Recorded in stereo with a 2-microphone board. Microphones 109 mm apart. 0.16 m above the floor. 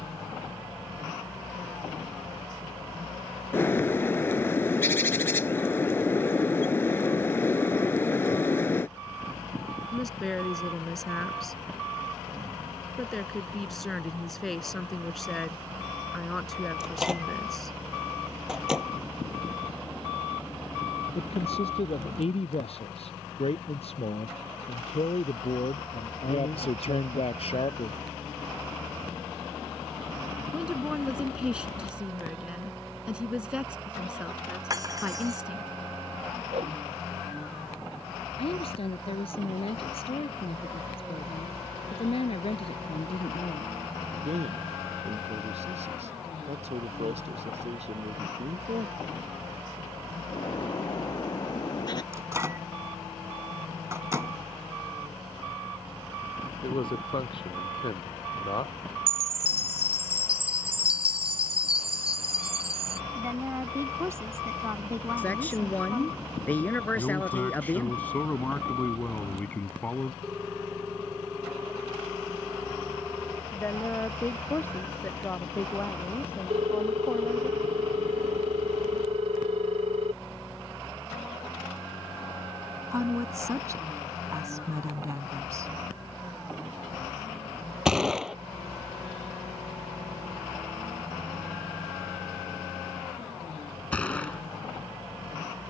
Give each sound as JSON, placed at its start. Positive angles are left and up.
{"t": 3.5, "sound": "a bird", "side_deg": 20}
{"t": 9.9, "sound": "a woman speaking", "side_deg": 0}
{"t": 16.8, "sound": "a microwave", "side_deg": -5}
{"t": 21.1, "sound": "a man speaking", "side_deg": 65}
{"t": 26.2, "sound": "a woman speaking", "side_deg": 65}
{"t": 30.5, "sound": "a woman speaking", "side_deg": -10}
{"t": 34.7, "sound": "cutlery clinking", "side_deg": -30}
{"t": 36.5, "sound": "a whoosh", "side_deg": -75}
{"t": 38.4, "sound": "a woman speaking", "side_deg": 60}
{"t": 44.1, "sound": "a man speaking", "side_deg": -75}
{"t": 50.3, "sound": "a bird", "side_deg": 40}
{"t": 52.1, "sound": "a microwave", "side_deg": -25}
{"t": 56.6, "sound": "a man speaking", "side_deg": 50}
{"t": 59.1, "sound": "a chime", "side_deg": -60}
{"t": 63.1, "sound": "a woman speaking", "side_deg": -25}
{"t": 65.2, "sound": "a man speaking", "side_deg": 15}
{"t": 67.0, "sound": "a man speaking", "side_deg": 15}
{"t": 70.2, "sound": "a ringtone", "side_deg": -15}
{"t": 73.5, "sound": "a woman speaking", "side_deg": 20}
{"t": 76.5, "sound": "a ringtone", "side_deg": -70}
{"t": 82.9, "sound": "a woman speaking", "side_deg": -30}
{"t": 87.8, "sound": "a gunshot", "side_deg": -5}
{"t": 93.9, "sound": "a gunshot", "side_deg": 15}